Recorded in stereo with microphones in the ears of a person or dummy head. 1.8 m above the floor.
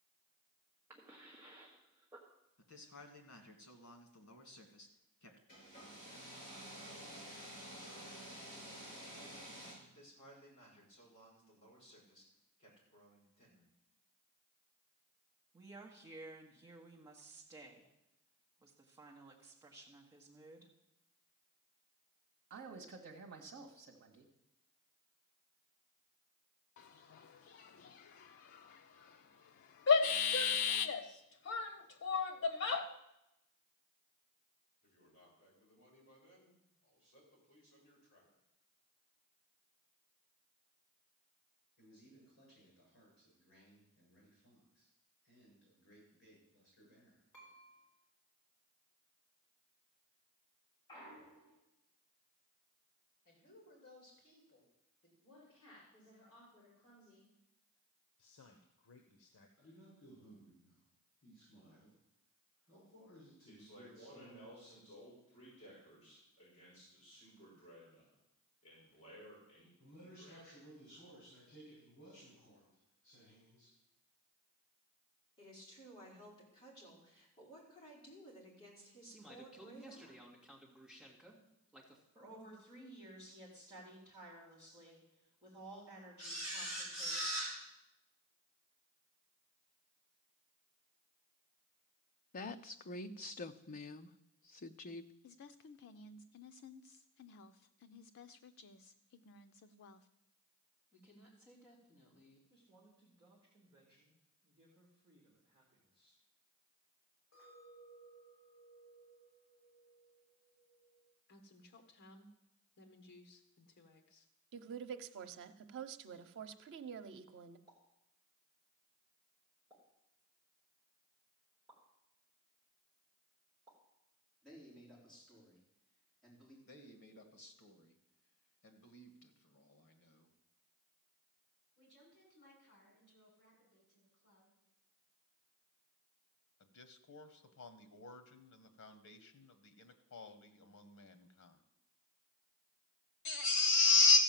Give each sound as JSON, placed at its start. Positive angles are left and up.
{"t": 0.9, "sound": "a cough", "side_deg": -15, "distance_m": 1.5}
{"t": 2.6, "sound": "a man speaking", "side_deg": 65, "distance_m": 1.9}
{"t": 5.5, "sound": "a hair dryer", "side_deg": 35, "distance_m": 5.5}
{"t": 9.8, "sound": "a man speaking", "side_deg": 30, "distance_m": 5.0}
{"t": 15.5, "sound": "a woman speaking", "side_deg": -15, "distance_m": 1.4}
{"t": 22.5, "sound": "a man speaking", "side_deg": -50, "distance_m": 1.5}
{"t": 26.8, "sound": "a bell", "side_deg": 50, "distance_m": 0.6}
{"t": 29.9, "sound": "a shout", "side_deg": 60, "distance_m": 1.1}
{"t": 34.8, "sound": "a man speaking", "side_deg": 40, "distance_m": 5.0}
{"t": 41.8, "sound": "a man speaking", "side_deg": 60, "distance_m": 7.5}
{"t": 47.3, "sound": "dishes clattering", "side_deg": 10, "distance_m": 4.5}
{"t": 50.9, "sound": "a clunk", "side_deg": 25, "distance_m": 4.0}
{"t": 53.2, "sound": "a woman speaking", "side_deg": 45, "distance_m": 3.0}
{"t": 55.2, "sound": "a woman speaking", "side_deg": 25, "distance_m": 6.0}
{"t": 58.2, "sound": "a man speaking", "side_deg": 70, "distance_m": 0.9}
{"t": 59.6, "sound": "a man speaking", "side_deg": 60, "distance_m": 6.0}
{"t": 63.5, "sound": "a man speaking", "side_deg": 35, "distance_m": 5.0}
{"t": 69.8, "sound": "a man speaking", "side_deg": 55, "distance_m": 6.5}
{"t": 75.4, "sound": "a woman speaking", "side_deg": 25, "distance_m": 4.5}
{"t": 79.1, "sound": "a man speaking", "side_deg": -5, "distance_m": 2.0}
{"t": 82.2, "sound": "a woman speaking", "side_deg": -20, "distance_m": 3.5}
{"t": 86.2, "sound": "a camera shutter", "side_deg": 40, "distance_m": 4.5}
{"t": 92.3, "sound": "a woman speaking", "side_deg": 40, "distance_m": 0.5}
{"t": 95.2, "sound": "a woman speaking", "side_deg": 60, "distance_m": 0.6}
{"t": 100.9, "sound": "a woman speaking", "side_deg": -10, "distance_m": 3.5}
{"t": 102.5, "sound": "a man speaking", "side_deg": -25, "distance_m": 2.5}
{"t": 107.3, "sound": "a clink", "side_deg": 65, "distance_m": 7.0}
{"t": 111.3, "sound": "a woman speaking", "side_deg": 55, "distance_m": 1.0}
{"t": 114.5, "sound": "a woman speaking", "side_deg": -70, "distance_m": 0.8}
{"t": 117.7, "sound": "a pop", "side_deg": -20, "distance_m": 3.5}
{"t": 124.4, "sound": "a man speaking", "side_deg": 5, "distance_m": 4.0}
{"t": 126.7, "sound": "a man speaking", "side_deg": 55, "distance_m": 1.6}
{"t": 131.8, "sound": "a woman speaking", "side_deg": 55, "distance_m": 5.5}
{"t": 136.6, "sound": "a man speaking", "side_deg": 80, "distance_m": 1.0}
{"t": 143.2, "sound": "a baby crying", "side_deg": 60, "distance_m": 1.1}